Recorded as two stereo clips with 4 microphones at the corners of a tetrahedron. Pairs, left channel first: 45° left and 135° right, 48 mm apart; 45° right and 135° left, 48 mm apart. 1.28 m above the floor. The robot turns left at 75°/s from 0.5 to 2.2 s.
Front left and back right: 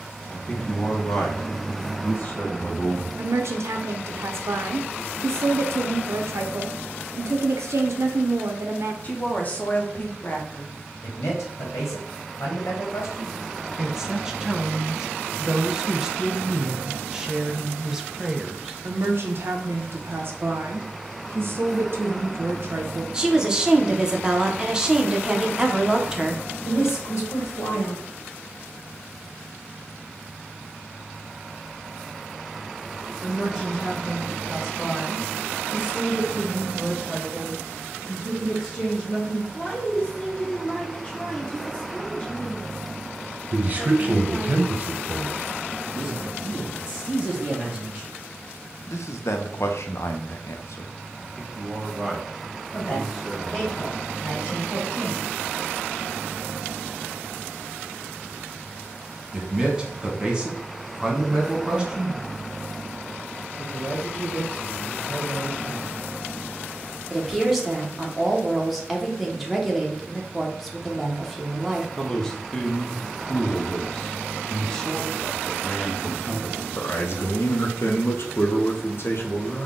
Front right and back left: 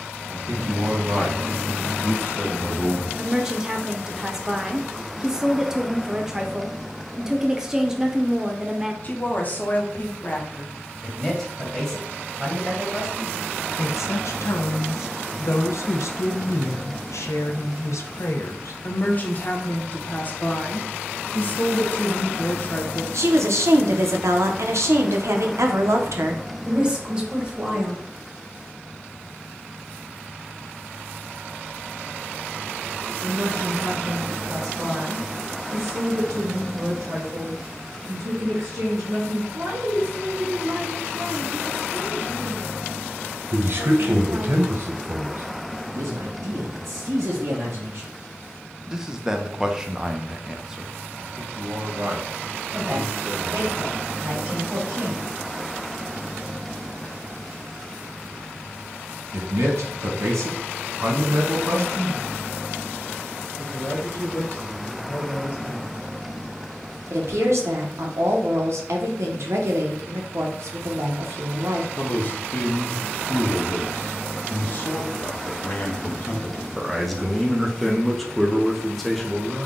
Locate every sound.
0.3 s a man speaking: 125° left, 1.1 m; by 3.1 s 5° right, 1.1 m
3.2 s a woman speaking: 145° right, 0.6 m
9.0 s a woman speaking: 5° right, 0.7 m
11.0 s a man speaking: 45° left, 1.0 m
13.8 s a woman speaking: 55° right, 0.6 m
18.8 s a woman speaking: 100° right, 0.7 m
23.1 s a woman speaking: 150° left, 0.6 m
26.6 s a woman speaking: 65° left, 1.2 m
33.2 s a woman speaking: 125° left, 1.5 m
39.5 s a woman speaking: 105° left, 1.6 m
43.5 s a man speaking: 170° left, 0.9 m
45.9 s a man speaking: 135° left, 1.5 m
48.9 s a man speaking: 60° left, 0.5 m
51.2 s a man speaking: 140° left, 1.4 m
52.7 s a woman speaking: 95° left, 2 m
59.3 s a man speaking: 155° left, 1.2 m
63.6 s a man speaking: 25° right, 0.6 m
67.1 s a woman speaking: 135° left, 0.8 m
72.0 s a man speaking: 30° right, 0.7 m
76.8 s a man speaking: 40° left, 0.7 m